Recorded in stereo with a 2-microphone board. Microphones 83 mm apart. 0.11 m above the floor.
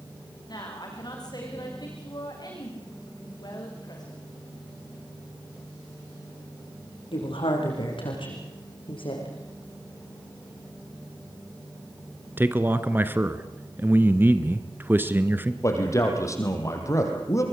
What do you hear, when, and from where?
0.5 s a woman speaking: 50° left (ahead or behind), 8 m
7.1 s a woman speaking: 75° left (ahead or behind), 7.5 m
12.4 s a man speaking: 25° right (ahead or behind), 1.3 m
15.6 s a man speaking: 35° left (ahead or behind), 4.5 m